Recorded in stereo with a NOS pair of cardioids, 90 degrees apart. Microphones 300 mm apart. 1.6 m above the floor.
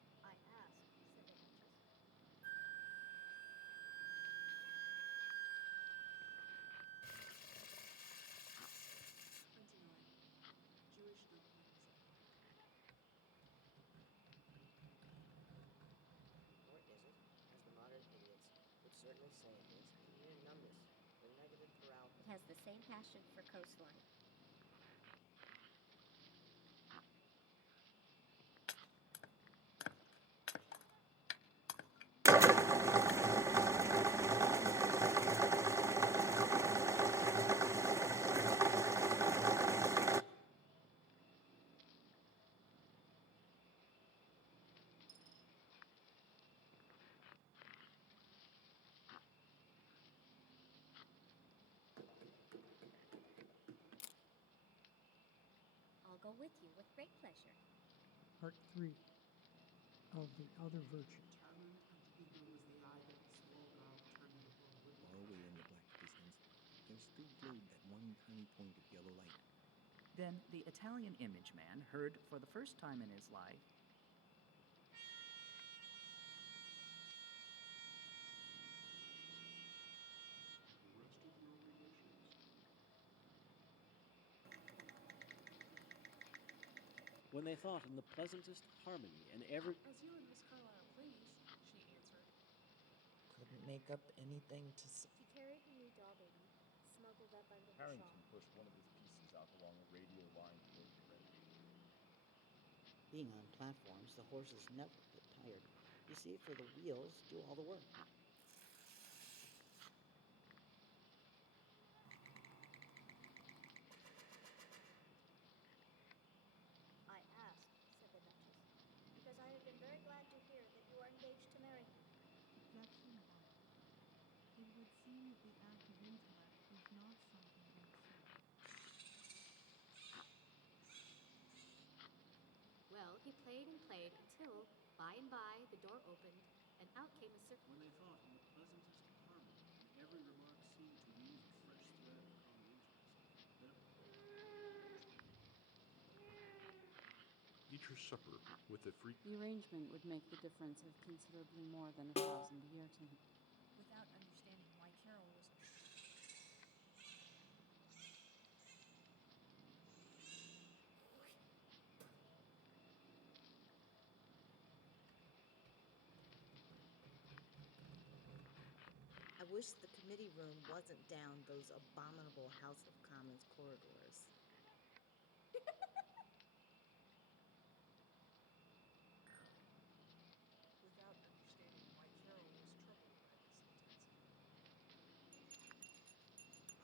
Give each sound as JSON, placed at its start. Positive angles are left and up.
{"t": 0.2, "sound": "a woman speaking", "azimuth_deg": -65, "distance_m": 2.5}
{"t": 2.4, "sound": "a flute", "azimuth_deg": -60, "distance_m": 2.5}
{"t": 7.0, "sound": "crumpling", "azimuth_deg": 30, "distance_m": 0.7}
{"t": 9.6, "sound": "a woman speaking", "azimuth_deg": -60, "distance_m": 4.0}
{"t": 12.0, "sound": "cutlery clinking", "azimuth_deg": -65, "distance_m": 3.5}
{"t": 16.7, "sound": "a man speaking", "azimuth_deg": -60, "distance_m": 1.9}
{"t": 22.2, "sound": "a woman speaking", "azimuth_deg": -40, "distance_m": 0.9}
{"t": 28.7, "sound": "chopping", "azimuth_deg": 45, "distance_m": 1.1}
{"t": 32.2, "sound": "a drill", "azimuth_deg": -10, "distance_m": 0.6}
{"t": 45.1, "sound": "a dropped coin", "azimuth_deg": -70, "distance_m": 3.0}
{"t": 52.0, "sound": "running footsteps", "azimuth_deg": -65, "distance_m": 6.5}
{"t": 54.0, "sound": "a camera shutter", "azimuth_deg": 60, "distance_m": 0.6}
{"t": 56.0, "sound": "a woman speaking", "azimuth_deg": -35, "distance_m": 0.8}
{"t": 58.4, "sound": "a man speaking", "azimuth_deg": 70, "distance_m": 0.5}
{"t": 61.3, "sound": "a woman speaking", "azimuth_deg": -65, "distance_m": 5.0}
{"t": 65.0, "sound": "a man speaking", "azimuth_deg": -30, "distance_m": 0.6}
{"t": 70.1, "sound": "a man speaking", "azimuth_deg": -50, "distance_m": 0.7}
{"t": 74.9, "sound": "a trumpet", "azimuth_deg": -65, "distance_m": 7.0}
{"t": 80.7, "sound": "a man speaking", "azimuth_deg": -70, "distance_m": 5.5}
{"t": 84.5, "sound": "typing on a keyboard", "azimuth_deg": -35, "distance_m": 0.8}
{"t": 87.3, "sound": "a man speaking", "azimuth_deg": 30, "distance_m": 0.6}
{"t": 89.8, "sound": "a woman speaking", "azimuth_deg": -60, "distance_m": 3.0}
{"t": 93.3, "sound": "a woman speaking", "azimuth_deg": -25, "distance_m": 1.1}
{"t": 95.2, "sound": "a woman speaking", "azimuth_deg": -25, "distance_m": 1.0}
{"t": 97.8, "sound": "a man speaking", "azimuth_deg": 40, "distance_m": 1.0}
{"t": 103.1, "sound": "a man speaking", "azimuth_deg": -20, "distance_m": 0.9}
{"t": 108.4, "sound": "tearing paper", "azimuth_deg": -65, "distance_m": 3.5}
{"t": 112.0, "sound": "typing on a keyboard", "azimuth_deg": -65, "distance_m": 4.5}
{"t": 113.9, "sound": "a gunshot", "azimuth_deg": -50, "distance_m": 1.9}
{"t": 117.1, "sound": "a woman speaking", "azimuth_deg": -70, "distance_m": 3.0}
{"t": 122.6, "sound": "a woman speaking", "azimuth_deg": -45, "distance_m": 2.0}
{"t": 128.6, "sound": "a bird", "azimuth_deg": -40, "distance_m": 1.9}
{"t": 132.9, "sound": "a woman speaking", "azimuth_deg": -50, "distance_m": 1.5}
{"t": 137.7, "sound": "a man speaking", "azimuth_deg": -60, "distance_m": 3.5}
{"t": 143.8, "sound": "a cat meowing", "azimuth_deg": -70, "distance_m": 3.0}
{"t": 147.7, "sound": "a man speaking", "azimuth_deg": 60, "distance_m": 0.9}
{"t": 149.2, "sound": "a woman speaking", "azimuth_deg": -15, "distance_m": 0.7}
{"t": 152.2, "sound": "a snare drum", "azimuth_deg": 20, "distance_m": 0.8}
{"t": 153.8, "sound": "a woman speaking", "azimuth_deg": -45, "distance_m": 1.9}
{"t": 155.6, "sound": "a bird", "azimuth_deg": -65, "distance_m": 4.5}
{"t": 161.0, "sound": "throat clearing", "azimuth_deg": -70, "distance_m": 4.5}
{"t": 164.7, "sound": "cutlery clinking", "azimuth_deg": -65, "distance_m": 3.0}
{"t": 169.4, "sound": "a woman speaking", "azimuth_deg": 40, "distance_m": 0.9}
{"t": 175.5, "sound": "a giggle", "azimuth_deg": 65, "distance_m": 1.0}
{"t": 179.3, "sound": "a clink", "azimuth_deg": -65, "distance_m": 5.0}
{"t": 180.8, "sound": "a woman speaking", "azimuth_deg": -65, "distance_m": 2.5}
{"t": 185.3, "sound": "a bell", "azimuth_deg": -40, "distance_m": 1.7}